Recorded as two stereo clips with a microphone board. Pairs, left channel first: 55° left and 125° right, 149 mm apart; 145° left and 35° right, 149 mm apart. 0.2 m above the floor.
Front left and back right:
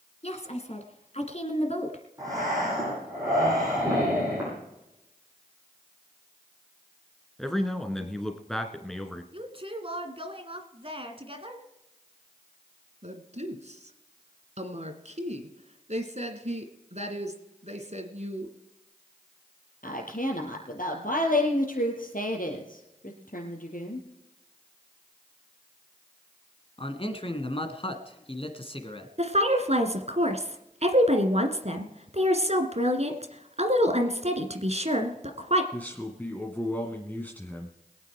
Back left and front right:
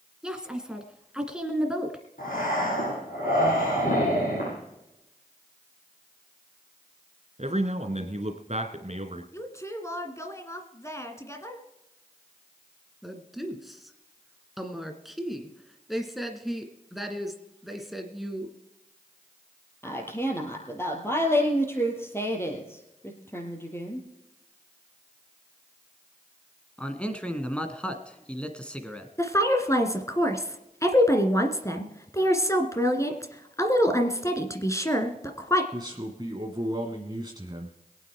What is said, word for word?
Yes, I said. I came in the boat. Every now and then he looked back at me over... You two are going off there together? The deuce. A marquis. They said he... That is, they said you... I cannot, without violating the truth, say it is, returned the dragoon. On entering the mud hut, he lit a cigarette. The fireflies, of course. Everybody wants them. They are so brilliant. A little unsteady, to be sure, but quite... This will be overwhelming news to him.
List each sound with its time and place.
0.2 s a woman speaking: 50° left, 2 m
2.2 s breathing: 170° left, 8 m
7.4 s a man speaking: 30° right, 1.6 m
9.3 s a woman speaking: 155° right, 2.0 m
13.0 s a woman speaking: 125° right, 2 m
19.8 s a woman speaking: 75° left, 3.5 m
26.8 s a man speaking: 65° left, 1.5 m
29.2 s a woman speaking: 150° right, 1.8 m
35.7 s a man speaking: 15° right, 1.5 m